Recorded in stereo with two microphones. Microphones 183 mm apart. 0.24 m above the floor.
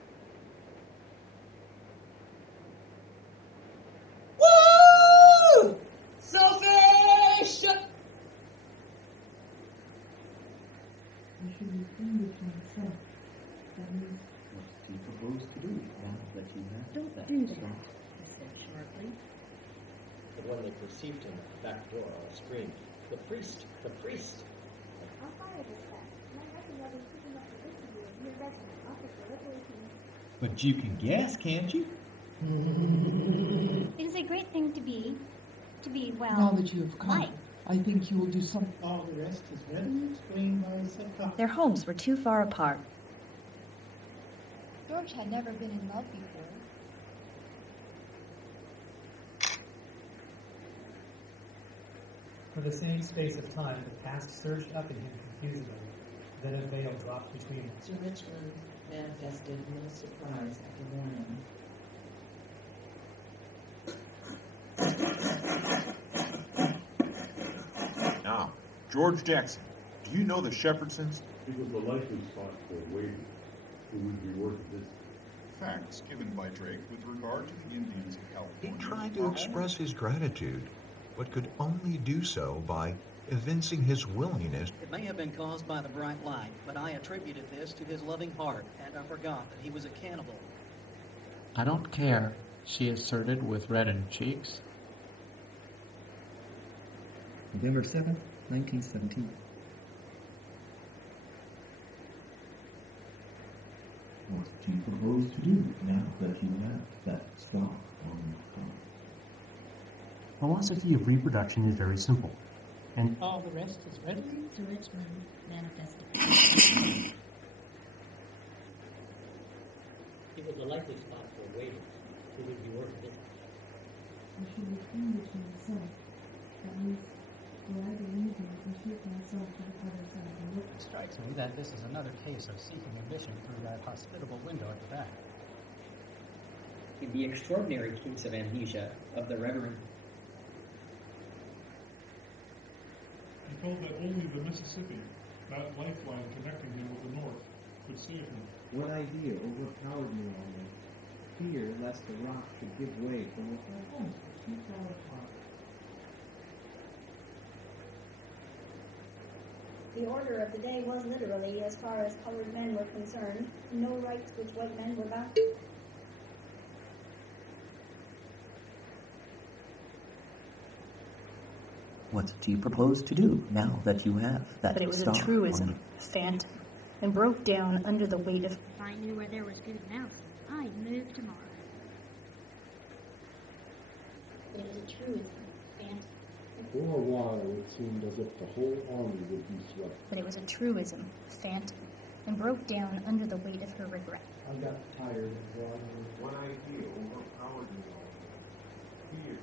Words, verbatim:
Woo! Selfish! You should distinguish myself. That means what do you propose to do now that you have done that? Don't do that, he said sharply. But when they perceived him at the back door, all screamed, "The priest! The priest!" I'll fire this back. My record will be picking up the interview of your resident officer operating. But you can guess, can't you? It is a great thing to be, to be, well, now that you have come, liked. I think you will do something. All the rest is readily explained by subconscious. Their homes were too far apart. George had never been in love before. For the same space of time, the past surged up in him confusedly. Then a veil dropped between them. Sir Richmond manifested no surprise at the warning. Now, George Jackson, do you know the Shepherdsons? It was a likely spot for Wade, who would be worth this. Facts given by Drake with regard to the Indians of California. He tried to express his gratitude, but could only do so by evincing his willingness. It may have been caused by the bright light, but I attributed this to his loving heart, and I forgot that he was a cannibal. I don't care, she asserted with reddened cheeks. November seventh, nineteen seventeen. What do you propose to do now that you have that stock on the top? Philosophy of reproduction is very simple, and all the rest is readily to Richmond manifested. It was a likely spot for waiters who would be worth it. I should distinguish myself. That means, for I believe in and shoot myself to the other side of the look. It strikes me that this is another case of seeking admission through that hospitable window at the back. In the extraordinary case of amnesia of the Reverend. He felt that only the Mississippi, that lifeline connecting him with the North, could save him. One idea overpowered me almost. Fear lest the rock should give way from within. Oh, she fell apart. The order of the day was literally, as far as colored men were concerned, no rights which white men were bound to. What do you propose to do now that you have that? But it was a truism, a phantom, and broke down under the weight of. If I knew where there was good mountains, I'd move tomorrow. But it was a truism, a phantom. For a while, it seemed as if the whole army would be swept. But it was a truism, a phantom, and broke down under the weight of her regret. I got tired of drawing. One idea overpowered me all. Fear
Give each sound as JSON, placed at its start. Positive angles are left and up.
{"t": 4.4, "sound": "a shout", "side_deg": -25, "distance_m": 1.8}
{"t": 11.4, "sound": "a woman speaking", "side_deg": 30, "distance_m": 5.0}
{"t": 14.5, "sound": "a man speaking", "side_deg": -10, "distance_m": 7.0}
{"t": 16.9, "sound": "a woman speaking", "side_deg": -10, "distance_m": 3.5}
{"t": 20.4, "sound": "a man speaking", "side_deg": -40, "distance_m": 5.0}
{"t": 25.2, "sound": "a woman speaking", "side_deg": -15, "distance_m": 8.5}
{"t": 30.4, "sound": "a man speaking", "side_deg": 30, "distance_m": 1.5}
{"t": 32.4, "sound": "laughter", "side_deg": -55, "distance_m": 3.0}
{"t": 34.0, "sound": "a woman speaking", "side_deg": -30, "distance_m": 1.6}
{"t": 36.3, "sound": "a woman speaking", "side_deg": -30, "distance_m": 1.2}
{"t": 38.8, "sound": "a man speaking", "side_deg": -25, "distance_m": 6.0}
{"t": 41.4, "sound": "a woman speaking", "side_deg": 0, "distance_m": 0.9}
{"t": 44.9, "sound": "a woman speaking", "side_deg": -25, "distance_m": 1.1}
{"t": 49.4, "sound": "a camera shutter", "side_deg": 40, "distance_m": 1.0}
{"t": 52.5, "sound": "a man speaking", "side_deg": 15, "distance_m": 7.5}
{"t": 57.8, "sound": "a woman speaking", "side_deg": 5, "distance_m": 6.5}
{"t": 63.9, "sound": "sawing", "side_deg": -15, "distance_m": 3.5}
{"t": 68.2, "sound": "a man speaking", "side_deg": -20, "distance_m": 1.2}
{"t": 71.5, "sound": "a man speaking", "side_deg": 5, "distance_m": 6.0}
{"t": 75.5, "sound": "a man speaking", "side_deg": 20, "distance_m": 1.9}
{"t": 78.6, "sound": "a man speaking", "side_deg": 5, "distance_m": 1.0}
{"t": 84.8, "sound": "a man speaking", "side_deg": 0, "distance_m": 1.3}
{"t": 91.5, "sound": "a man speaking", "side_deg": 30, "distance_m": 1.3}
{"t": 97.5, "sound": "a man speaking", "side_deg": -55, "distance_m": 1.9}
{"t": 104.3, "sound": "a man speaking", "side_deg": -50, "distance_m": 4.0}
{"t": 110.4, "sound": "a man speaking", "side_deg": -20, "distance_m": 1.2}
{"t": 113.2, "sound": "a man speaking", "side_deg": -30, "distance_m": 1.4}
{"t": 114.5, "sound": "a woman speaking", "side_deg": 30, "distance_m": 3.5}
{"t": 116.1, "sound": "a sneeze", "side_deg": -45, "distance_m": 1.3}
{"t": 120.4, "sound": "a man speaking", "side_deg": -35, "distance_m": 6.0}
{"t": 124.4, "sound": "a woman speaking", "side_deg": 30, "distance_m": 3.5}
{"t": 130.7, "sound": "a man speaking", "side_deg": -25, "distance_m": 1.6}
{"t": 137.0, "sound": "a man speaking", "side_deg": -10, "distance_m": 6.0}
{"t": 143.5, "sound": "a man speaking", "side_deg": 25, "distance_m": 5.0}
{"t": 148.7, "sound": "a man speaking", "side_deg": 45, "distance_m": 2.5}
{"t": 153.7, "sound": "a woman speaking", "side_deg": 30, "distance_m": 5.5}
{"t": 159.9, "sound": "a woman speaking", "side_deg": 15, "distance_m": 6.5}
{"t": 165.4, "sound": "a cowbell", "side_deg": -55, "distance_m": 1.1}
{"t": 172.1, "sound": "a man speaking", "side_deg": -20, "distance_m": 1.0}
{"t": 174.8, "sound": "a woman speaking", "side_deg": -15, "distance_m": 1.0}
{"t": 178.7, "sound": "a woman speaking", "side_deg": -5, "distance_m": 2.0}
{"t": 184.5, "sound": "a woman speaking", "side_deg": 10, "distance_m": 6.5}
{"t": 186.7, "sound": "a man speaking", "side_deg": 35, "distance_m": 5.0}
{"t": 190.1, "sound": "a woman speaking", "side_deg": -20, "distance_m": 0.9}
{"t": 194.4, "sound": "a man speaking", "side_deg": -45, "distance_m": 7.5}
{"t": 196.2, "sound": "a man speaking", "side_deg": 15, "distance_m": 6.5}